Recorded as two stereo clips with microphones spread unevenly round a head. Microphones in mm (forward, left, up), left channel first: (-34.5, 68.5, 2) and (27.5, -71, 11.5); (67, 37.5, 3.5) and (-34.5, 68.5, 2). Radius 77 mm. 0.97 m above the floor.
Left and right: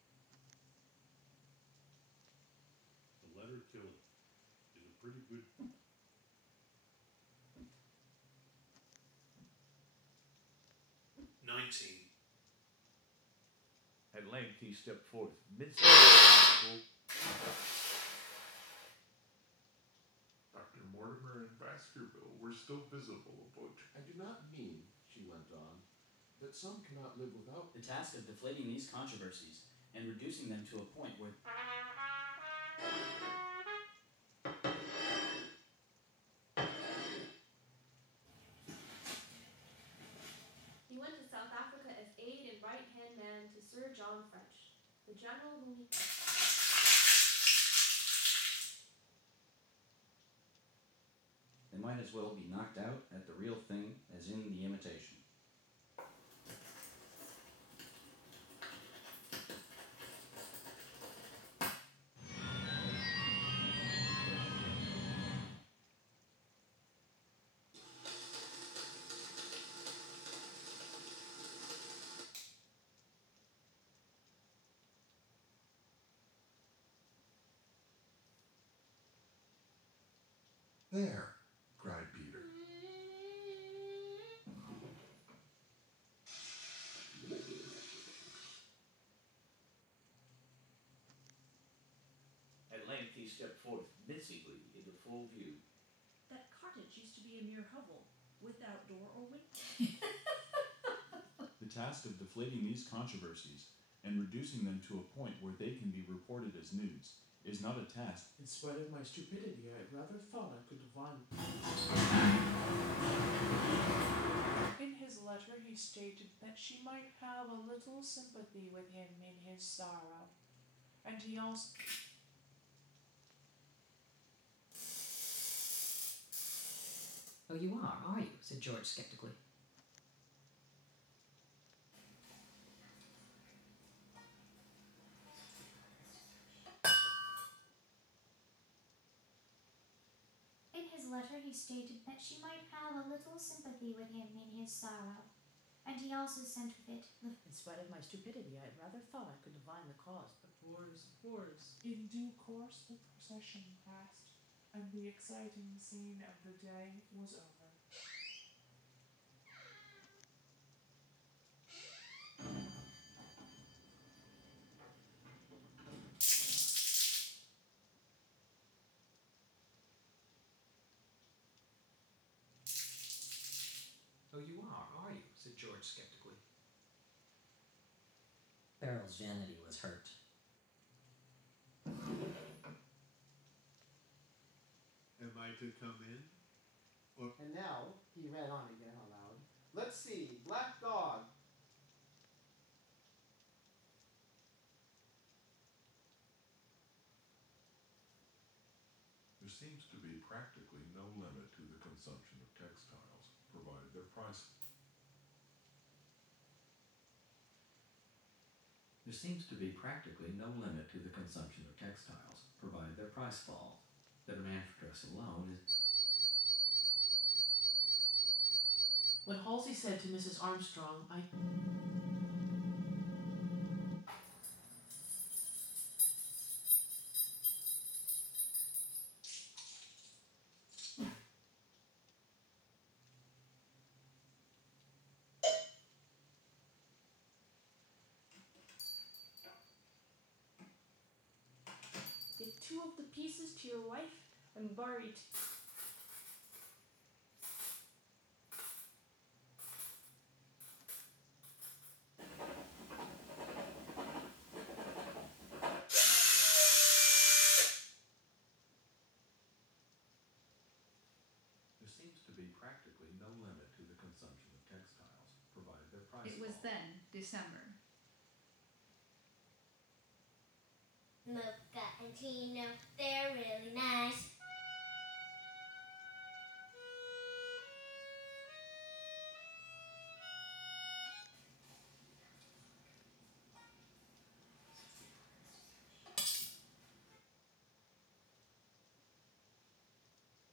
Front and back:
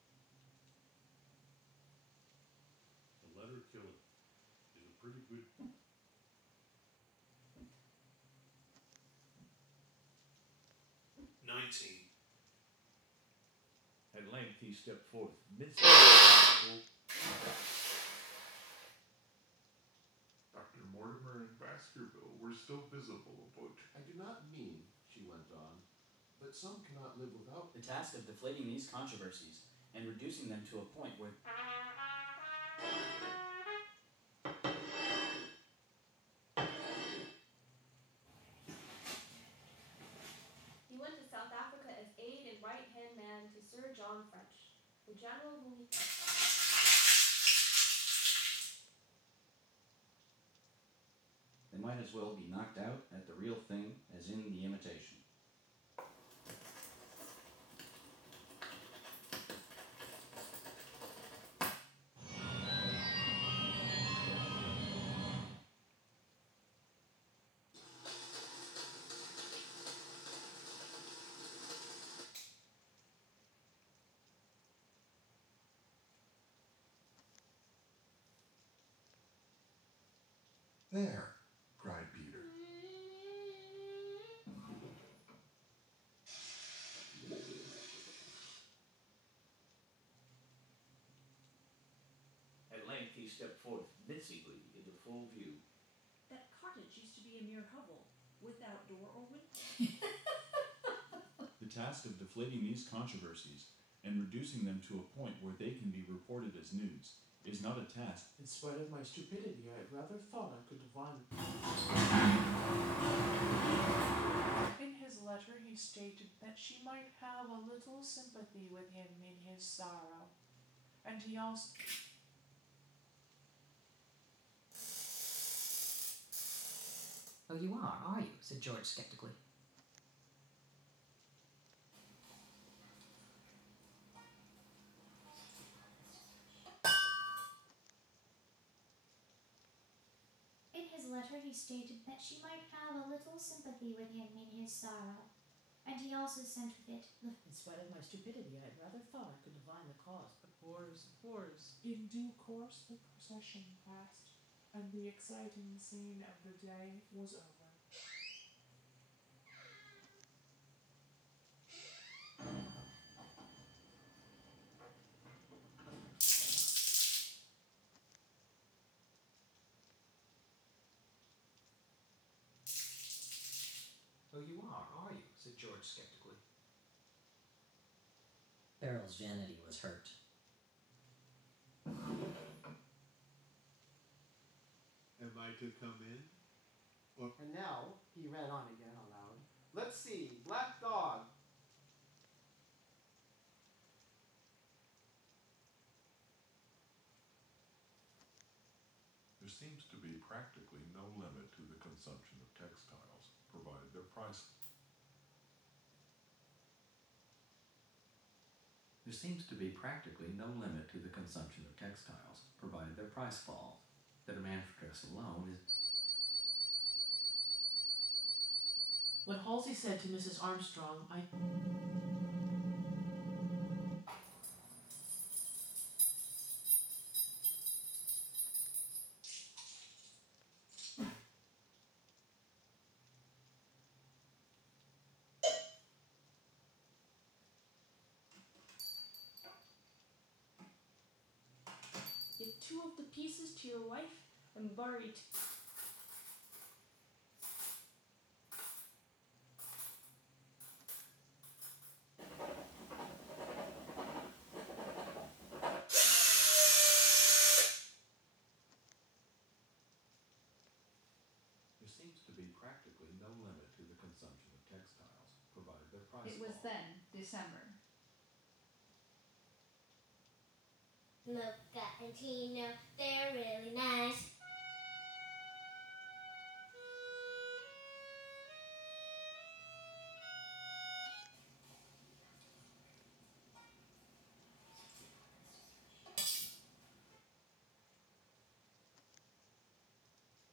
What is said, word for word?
The letter killer is a pretty good nineteen. Had Lamke step forth. Mid-stage. Doctor Mortimer and Baskerville were still visible aboard. I do not mean, she went on, that some cannot live without... The task of deflating these controversies and reducing them to a point where... He went to South Africa as aide and right-hand man to Sir John French, the general whom he... They might as well be knocked out at the real thing as in the imitation. There, cried Peter. At length he stepped forth mincingly into full view. That cottage used to be a mere hovel, without door or window. The task of deflating these controversies and reducing them to a point where they can be reported as news is not a task. In spite of my stupidity, I had rather thought I could divine. In his letter, he stated that she might have a little sympathy with him in his sorrow. And he also... Oh, you are, are you? Said George skeptically. Letter he stated that she might have a little sympathy with him in his sorrow, and he also sent with it the... In spite of my stupidity, I had rather thought I could divine the cause, but wars, wars. In due course, the procession passed, and the exciting scene of the day was over. Oh, you are, are you? Said George skeptically. Beryl's vanity was hurt. Am I to come in? Or and now, he ran on again aloud. Let's see, Black Dog. There seems to be practically no limit to the consumption of textiles, provided their price. There seems to be practically no limit to the consumption of textiles, provided their price falls. The demand for dress alone is... What Halsey said to Missus Armstrong, I... Give two of the pieces to your wife and bury it. There seems to be practically no limit to the consumption of textiles, provided their price falls. It was then December. Mocha and Tino, they're really nice.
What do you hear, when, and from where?
3.2 s a man speaking: 145° left, 1.0 m
5.6 s a whoosh: 130° right, 0.8 m
11.4 s a man speaking: 55° right, 0.7 m
14.1 s a man speaking: 150° right, 0.5 m
15.8 s a drill: 110° left, 1.4 m
17.1 s a splash: straight behind, 1.0 m
20.5 s a man speaking: 125° right, 1.0 m
23.9 s a man speaking: 135° left, 1.3 m
27.7 s a man speaking: 115° left, 1.4 m
31.4 s a trumpet: 5° right, 0.7 m
32.8 s dishes clattering: 145° left, 0.9 m
38.2 s footsteps: 80° right, 1.2 m; by 40.8 s 135° left, 1.1 m
40.9 s a woman speaking: 85° right, 1.2 m
45.9 s crumpling: 165° right, 0.7 m
51.7 s a man speaking: 140° right, 0.6 m
56.0 s writing: 65° left, 1.0 m
62.2 s a phone ringing: 120° left, 0.6 m
67.7 s a blender: 50° right, 0.5 m
72.3 s a finger snap: 110° right, 1.1 m
80.9 s a man speaking: 115° right, 1.3 m
82.3 s singing: 55° right, 0.7 m
84.5 s a drawer: 5° right, 0.7 m
86.3 s a toilet flushing: 175° right, 1.6 m
92.7 s a man speaking: 110° right, 1.1 m
96.3 s a woman speaking: 65° right, 0.6 m
99.5 s a giggle: 30° left, 1.3 m
101.6 s a man speaking: 175° left, 0.6 m
108.4 s a woman speaking: 100° left, 1.2 m
111.3 s a sliding door: 50° left, 1.3 m
114.8 s a woman speaking: 105° right, 0.9 m
121.7 s chopping: 175° right, 1.6 m
124.7 s crushing: 125° left, 1.0 m
127.5 s a woman speaking: 125° left, 0.6 m
131.9 s whispering: 125° left, 1.0 m
136.8 s a chime: 145° right, 1.0 m
140.7 s a woman speaking: 170° right, 1.6 m
147.4 s a woman speaking: 150° right, 0.7 m
150.4 s a woman speaking: 80° left, 0.7 m
151.8 s a woman speaking: 20° left, 1.4 m
157.9 s a squeak: 150° right, 1.2 m
162.4 s a sliding door: 110° right, 0.7 m
166.2 s crumpling: 30° left, 0.8 m
172.7 s crumpling: 50° right, 0.9 m
174.3 s a woman speaking: 65° right, 0.8 m
178.8 s a man speaking: straight behind, 0.7 m
181.8 s a drawer: 40° right, 0.7 m
185.2 s a man speaking: 175° left, 1.0 m
187.4 s a man speaking: 55° left, 1.0 m
199.4 s a man speaking: 80° left, 1.1 m
204.6 s a ringtone: 130° right, 1.1 m
209.1 s a man speaking: 70° left, 1.2 m
215.7 s an alarm clock: 75° right, 0.7 m
219.3 s a woman speaking: 175° left, 1.2 m
221.3 s typing on a keyboard: 115° left, 1.4 m
224.1 s a zipper: 120° left, 1.5 m
229.2 s chewing: straight behind, 1.2 m
231.0 s a whoosh: 50° left, 1.0 m
235.4 s a cowbell: 170° left, 1.3 m
238.3 s a bell: 120° left, 0.5 m
242.4 s a woman speaking: 10° left, 0.7 m
245.3 s cutlery clinking: 35° left, 0.9 m
252.2 s writing: 125° right, 0.9 m
255.9 s a drill: 110° left, 1.3 m
261.8 s a man speaking: 165° right, 1.5 m
266.2 s a woman speaking: 90° right, 0.6 m
271.2 s singing: 20° left, 1.4 m
274.4 s a trumpet: 170° right, 1.2 m
276.7 s a violin: 170° right, 1.0 m
281.3 s whispering: 20° left, 1.2 m
286.2 s cutlery clinking: 160° right, 0.5 m